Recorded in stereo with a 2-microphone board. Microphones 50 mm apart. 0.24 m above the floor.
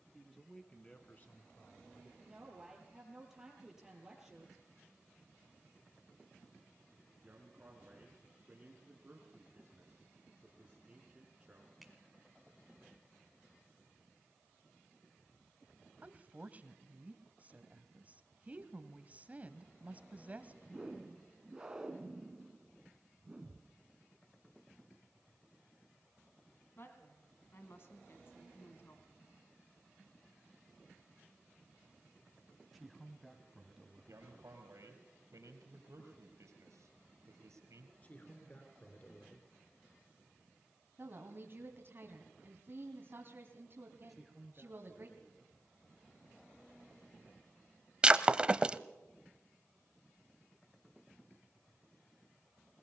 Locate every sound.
0.1 s a man speaking: 5° left (ahead or behind), 2 m; by 2.1 s 60° left (ahead or behind), 3 m
2.2 s a woman speaking: 10° right (ahead or behind), 6 m
7.2 s a man speaking: 20° right (ahead or behind), 3 m
11.8 s a finger snap: centre (ahead or behind), 1.7 m
16.0 s a woman speaking: 30° right (ahead or behind), 1.1 m
20.6 s a whoosh: 15° right (ahead or behind), 2.0 m
26.8 s a woman speaking: 50° left (ahead or behind), 2.5 m
32.7 s a man speaking: 5° right (ahead or behind), 1.7 m
34.1 s a man speaking: 75° right (ahead or behind), 5 m
38.0 s a man speaking: 30° left (ahead or behind), 3.5 m
41.0 s a woman speaking: 50° right (ahead or behind), 1.9 m
44.1 s a man speaking: centre (ahead or behind), 3 m
48.0 s breaking glass: 20° right (ahead or behind), 0.6 m